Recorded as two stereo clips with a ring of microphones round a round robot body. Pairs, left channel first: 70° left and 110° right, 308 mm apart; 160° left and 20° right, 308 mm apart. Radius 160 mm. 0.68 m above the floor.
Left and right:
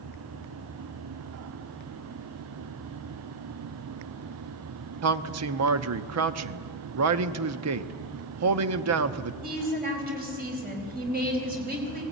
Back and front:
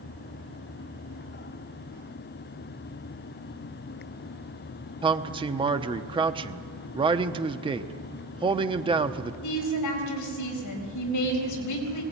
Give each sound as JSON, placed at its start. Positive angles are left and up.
{"t": 5.0, "sound": "a man speaking", "azimuth_deg": -95, "distance_m": 1.0}
{"t": 9.4, "sound": "a woman speaking", "azimuth_deg": -175, "distance_m": 5.0}